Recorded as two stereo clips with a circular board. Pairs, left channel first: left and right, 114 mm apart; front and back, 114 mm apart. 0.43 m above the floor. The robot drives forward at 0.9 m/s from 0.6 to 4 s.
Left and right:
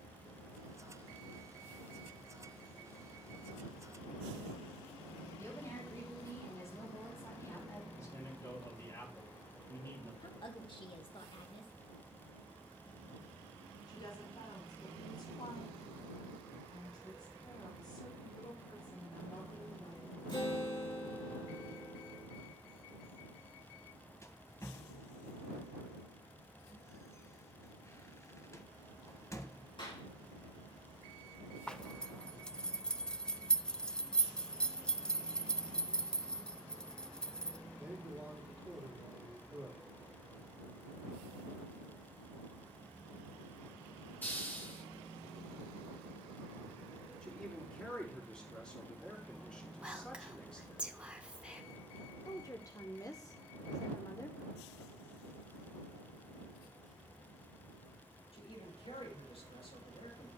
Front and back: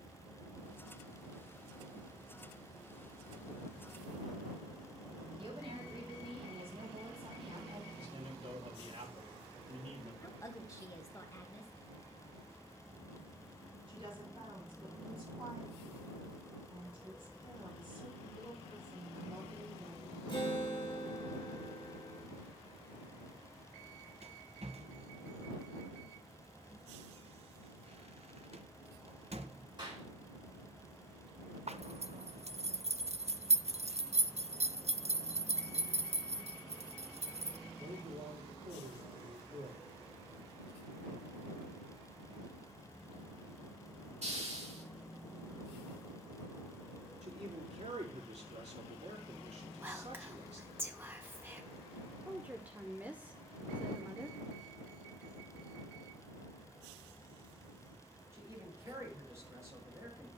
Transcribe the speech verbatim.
The open air agreed with me, and there's no board set me up. Extending out of the apple. We need them. How ugly she is, thought Agnes. She doesn't bounce, but it's quiet. And it takes care of a certain little person in a lovely way. She even carried her distress over their conditions. Welcome to our family. Hold your tongue, miss, said her mother. She even carried her distress over their conditions.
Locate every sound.
5.4 s a woman speaking: 150° left, 3.5 m
8.0 s a man speaking: 150° left, 3.5 m
10.2 s a woman speaking: 55° left, 2 m
13.9 s a woman speaking: 135° left, 8 m
20.3 s a guitar: 45° left, 2.5 m
24.2 s a rattle: 155° left, 0.9 m
29.8 s a clap: 130° left, 3.5 m
31.7 s a zipper: 170° left, 0.6 m
37.8 s a man speaking: 165° right, 5 m
44.2 s a hiss: 165° left, 3 m
47.2 s a man speaking: 170° left, 4.5 m
49.8 s whispering: 150° right, 0.8 m
52.2 s a woman speaking: 115° left, 0.8 m
58.3 s a man speaking: 115° left, 6 m